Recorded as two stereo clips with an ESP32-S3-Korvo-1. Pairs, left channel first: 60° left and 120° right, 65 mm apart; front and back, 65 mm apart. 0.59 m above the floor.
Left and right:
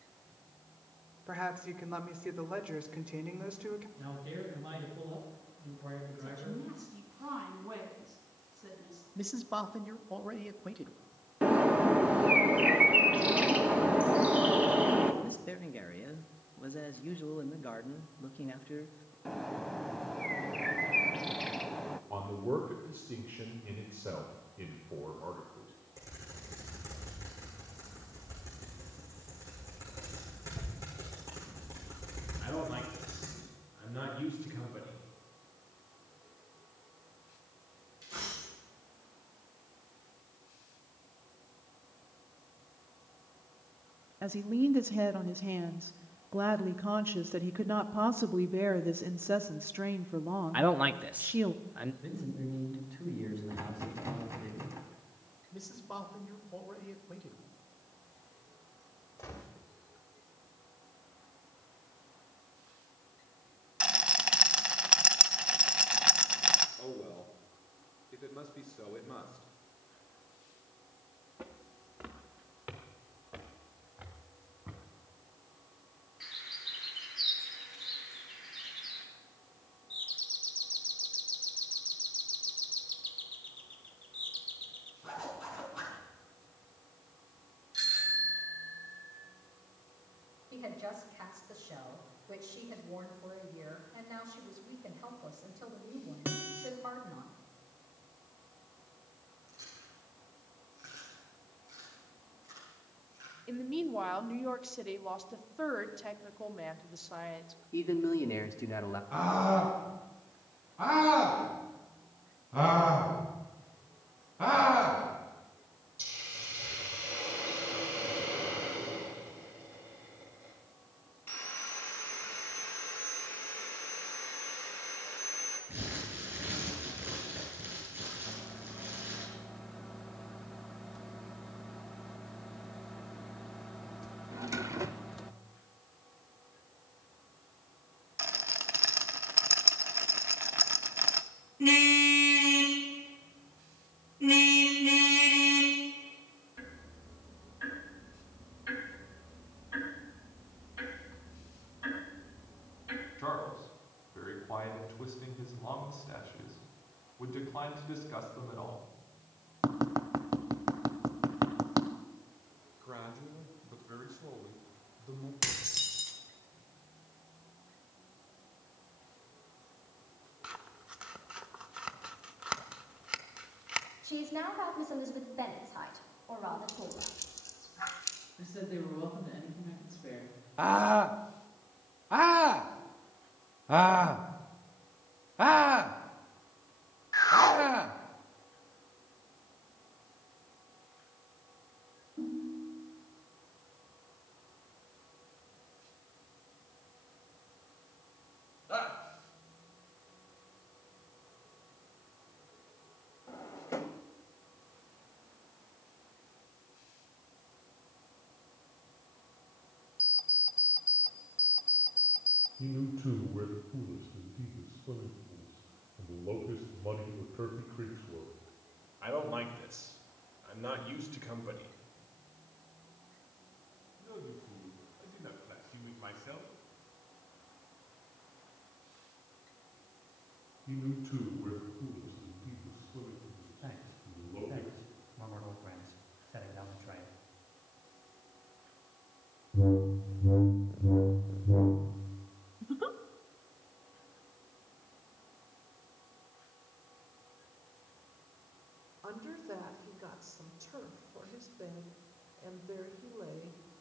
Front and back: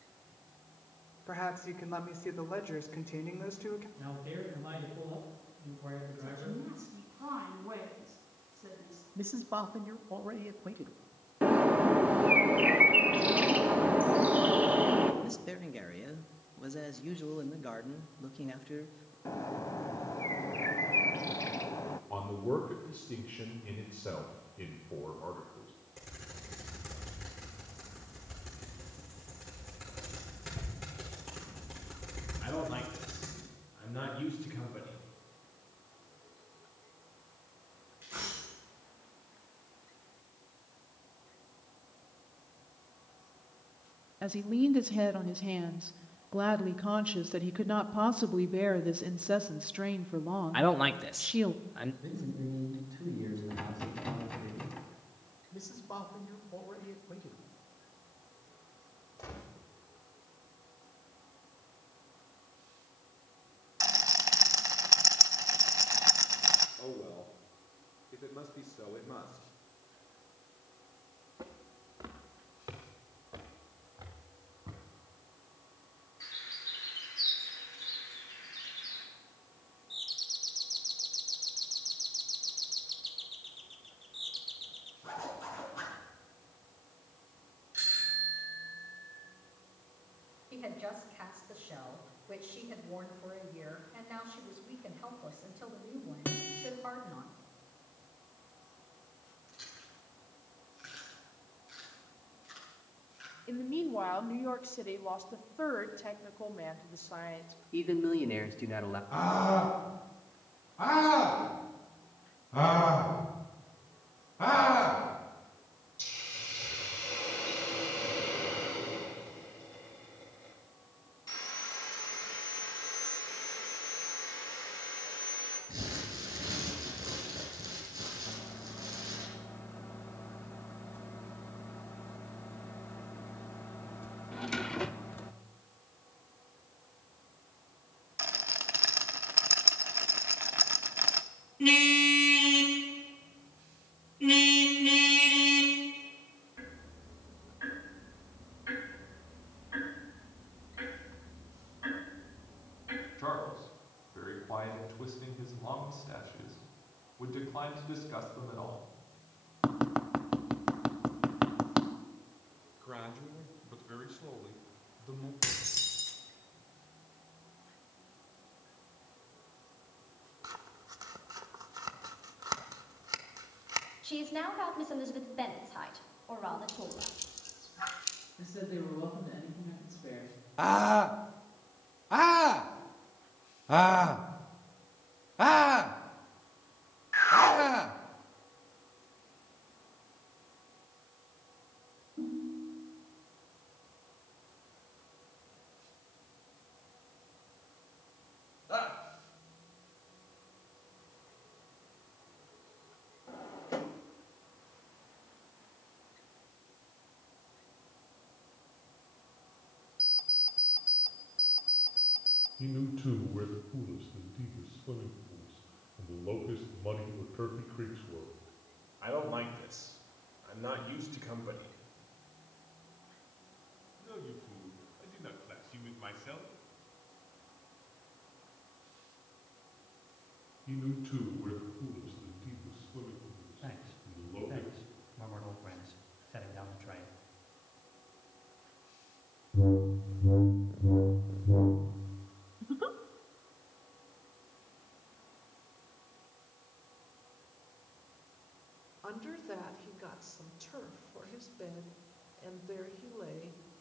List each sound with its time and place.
1.3 s a woman speaking: 50° right, 1.7 m
4.0 s a man speaking: 125° right, 7 m
6.2 s a woman speaking: 140° right, 6 m
9.2 s a man speaking: 155° left, 1.0 m
11.4 s a bird: 160° right, 1.3 m
15.2 s a man speaking: 75° left, 0.9 m
19.2 s a bird: 25° right, 0.6 m
22.1 s a man speaking: 65° right, 1.9 m
26.0 s typing on a keyboard: 90° right, 8.5 m
32.4 s a man speaking: 55° right, 8 m
38.0 s a dropped coin: 125° right, 6 m
44.2 s a woman speaking: 125° right, 0.8 m
50.5 s a man speaking: 100° right, 0.7 m
52.0 s a man speaking: 165° right, 4 m
53.5 s a rattle: 75° right, 1.7 m
55.5 s a man speaking: 25° right, 2.5 m
59.2 s a gunshot: 15° left, 3 m
63.8 s a rattle: 170° left, 0.6 m
66.8 s a man speaking: 10° right, 1.8 m
71.4 s footsteps: 165° right, 2 m; by 74.8 s straight behind, 4 m
76.2 s a bird: 30° right, 3.5 m
79.9 s a doorbell: 80° left, 1.5 m
85.0 s a zipper: 40° right, 7 m
87.7 s a bicycle bell: 130° right, 5.5 m
90.5 s a woman speaking: 115° right, 3.5 m
96.2 s a guitar: 60° right, 1.1 m
99.5 s chewing: 90° right, 8 m
103.5 s a woman speaking: 35° right, 1.2 m
107.7 s a man speaking: 45° left, 1.3 m
109.1 s a scream: 50° right, 6 m
116.0 s a hiss: 55° right, 8 m
121.3 s sawing: 5° left, 3 m
125.7 s crumpling: 175° right, 7.5 m
128.2 s a microwave: 20° right, 0.9 m
134.3 s a drawer: 80° right, 0.7 m
138.2 s a rattle: 150° right, 0.6 m
141.6 s a car horn: 75° right, 7.5 m
146.6 s ticking: 140° right, 5.5 m
153.2 s a man speaking: 10° left, 4 m
159.6 s tapping: 105° right, 0.6 m
162.8 s a man speaking: 100° right, 2.5 m
165.4 s dishes clattering: 35° right, 3 m
170.4 s scissors: 165° left, 0.8 m
174.0 s a woman speaking: 80° right, 3 m
176.7 s a rattle: 20° left, 1.7 m
178.4 s a woman speaking: 10° right, 9 m
180.6 s a scream: 95° right, 0.7 m
187.1 s a whoosh: 45° left, 0.6 m
192.2 s a ringtone: 150° right, 5.5 m
198.7 s a shout: 5° right, 4 m
203.3 s a drawer: 25° left, 1.0 m
210.0 s an alarm clock: 25° left, 0.6 m
212.6 s a man speaking: 85° right, 2 m
219.0 s a man speaking: 160° right, 2.5 m
224.0 s a man speaking: 90° right, 3.5 m
230.7 s a man speaking: 75° right, 6.5 m
233.6 s a man speaking: 80° right, 3.5 m
239.5 s a whoosh: 10° left, 0.5 m
242.6 s a giggle: 170° left, 0.8 m
249.0 s a woman speaking: 85° right, 2 m